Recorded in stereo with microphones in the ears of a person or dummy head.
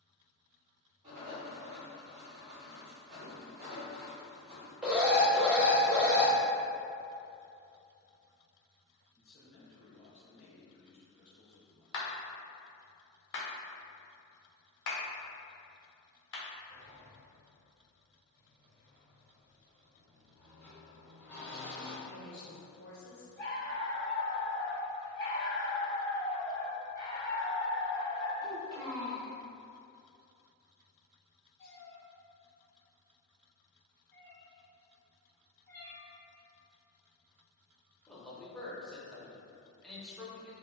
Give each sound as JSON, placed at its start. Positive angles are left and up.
{"t": 1.0, "sound": "writing", "side_deg": -35, "distance_m": 0.9}
{"t": 4.8, "sound": "an alarm", "side_deg": -10, "distance_m": 0.6}
{"t": 9.2, "sound": "a man speaking", "side_deg": 40, "distance_m": 1.2}
{"t": 11.9, "sound": "a clap", "side_deg": 55, "distance_m": 0.6}
{"t": 16.7, "sound": "a sliding door", "side_deg": 10, "distance_m": 0.8}
{"t": 22.0, "sound": "a woman speaking", "side_deg": 70, "distance_m": 1.3}
{"t": 23.4, "sound": "a dog barking", "side_deg": 35, "distance_m": 1.7}
{"t": 28.4, "sound": "a child speaking", "side_deg": -45, "distance_m": 0.6}
{"t": 31.6, "sound": "a cat meowing", "side_deg": 50, "distance_m": 1.7}
{"t": 38.1, "sound": "a man speaking", "side_deg": 5, "distance_m": 0.8}